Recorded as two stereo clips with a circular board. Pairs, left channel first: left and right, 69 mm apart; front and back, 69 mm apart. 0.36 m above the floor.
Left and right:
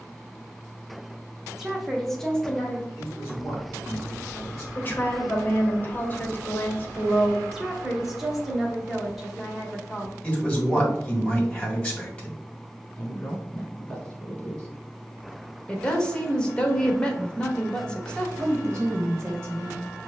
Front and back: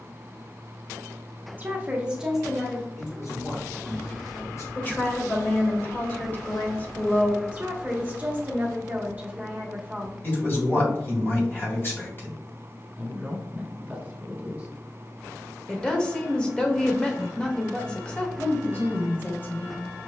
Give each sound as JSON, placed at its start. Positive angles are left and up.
{"t": 1.6, "sound": "a woman speaking", "azimuth_deg": -170, "distance_m": 0.9}
{"t": 3.0, "sound": "a man speaking", "azimuth_deg": 5, "distance_m": 1.6}
{"t": 4.8, "sound": "a woman speaking", "azimuth_deg": 45, "distance_m": 1.2}
{"t": 7.5, "sound": "a woman speaking", "azimuth_deg": -170, "distance_m": 0.9}
{"t": 10.2, "sound": "a man speaking", "azimuth_deg": 25, "distance_m": 1.7}
{"t": 13.0, "sound": "a woman speaking", "azimuth_deg": 145, "distance_m": 1.5}
{"t": 15.7, "sound": "a woman speaking", "azimuth_deg": 40, "distance_m": 0.8}
{"t": 18.4, "sound": "a woman speaking", "azimuth_deg": -55, "distance_m": 1.3}